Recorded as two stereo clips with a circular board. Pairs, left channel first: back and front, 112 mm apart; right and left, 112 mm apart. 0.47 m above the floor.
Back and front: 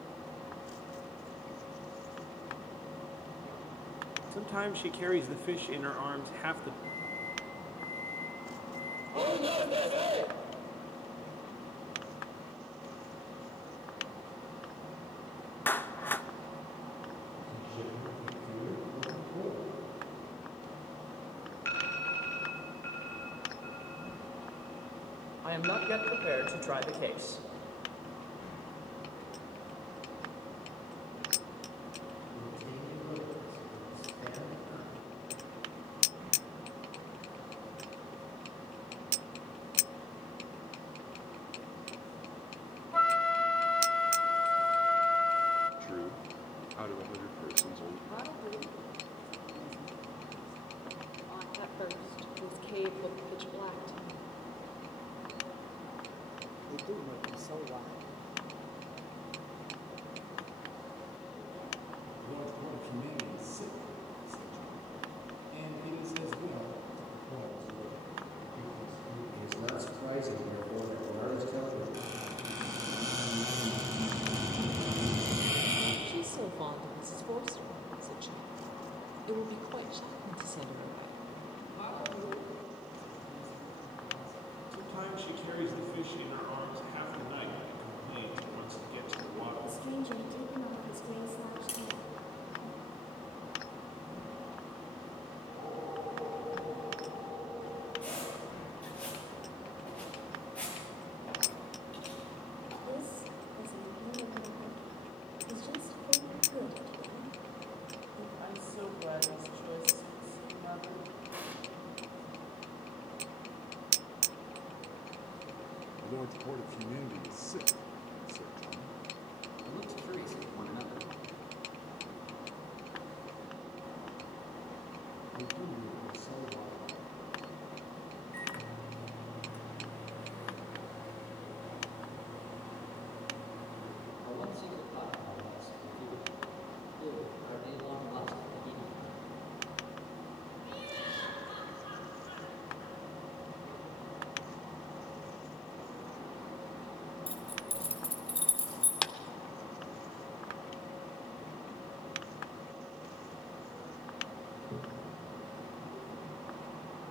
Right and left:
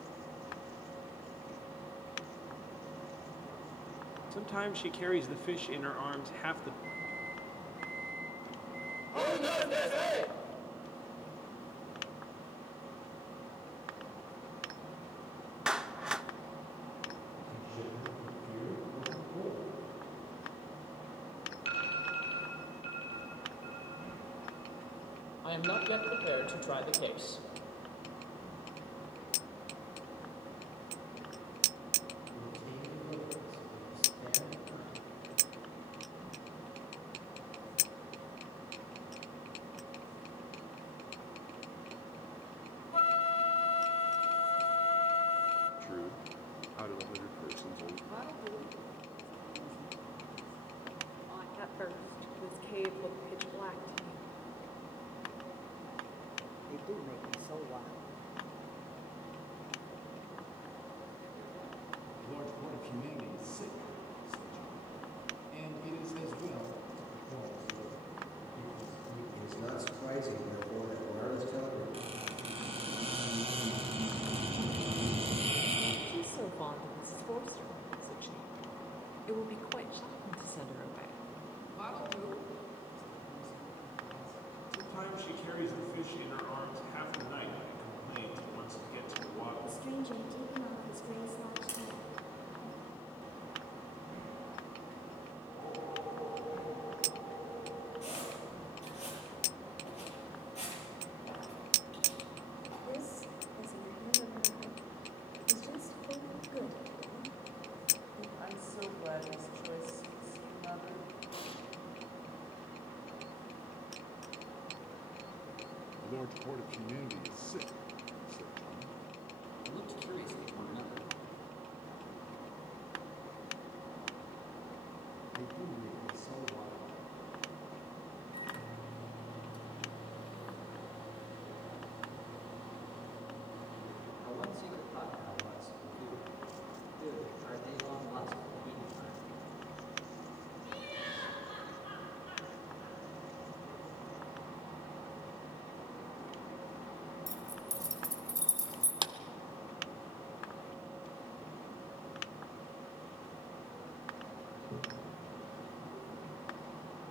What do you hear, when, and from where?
4.3 s a man speaking: 30° right, 0.7 m
6.8 s a microwave: 10° left, 5 m
9.1 s a shout: 5° right, 1.6 m
15.7 s a clap: 160° left, 0.5 m
17.4 s a man speaking: 20° left, 9.5 m
21.6 s an alarm: 115° right, 5 m
25.4 s a woman speaking: 65° right, 2 m
32.3 s a man speaking: 115° right, 8.5 m
42.9 s a flute: 100° right, 0.6 m
45.8 s a man speaking: 120° right, 0.9 m
48.1 s a woman speaking: 135° left, 1.4 m
51.6 s a woman speaking: 160° right, 1.8 m
56.7 s a man speaking: 20° left, 0.9 m
62.2 s a man speaking: 10° right, 5 m
67.1 s a man speaking: 100° right, 4 m
69.3 s a man speaking: 30° right, 8 m
71.9 s a squeak: 55° left, 3.5 m
76.1 s a woman speaking: 20° right, 1.6 m
81.8 s a woman speaking: 175° right, 5 m
84.7 s a man speaking: 30° right, 5 m
89.6 s a woman speaking: 140° right, 6.5 m
91.7 s tapping: 155° right, 3.5 m
95.4 s a whoosh: 50° right, 6.5 m
98.0 s a squeak: 105° right, 8.5 m
102.8 s a woman speaking: 35° right, 2.5 m
108.4 s a woman speaking: 25° left, 3.5 m
111.3 s an explosion: 70° right, 2.0 m
116.0 s a man speaking: 160° right, 1.0 m
119.7 s a man speaking: 125° right, 3.5 m
125.3 s a man speaking: 155° right, 4 m
128.3 s a microwave: 115° right, 2.0 m
134.2 s a man speaking: 155° right, 6.5 m
140.6 s laughter: 130° right, 7 m
147.3 s keys jangling: 150° left, 3 m
149.0 s a clap: 100° left, 0.6 m
154.5 s a toilet flushing: 45° left, 2 m